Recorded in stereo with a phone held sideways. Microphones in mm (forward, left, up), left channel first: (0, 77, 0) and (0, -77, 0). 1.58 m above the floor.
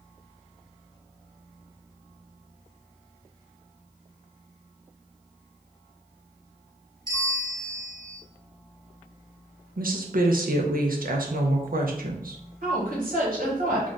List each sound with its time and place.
7.1 s a bell: 20° left (ahead or behind), 0.8 m
9.8 s a woman speaking: 70° right (ahead or behind), 0.6 m
12.6 s a woman speaking: 65° right (ahead or behind), 1.3 m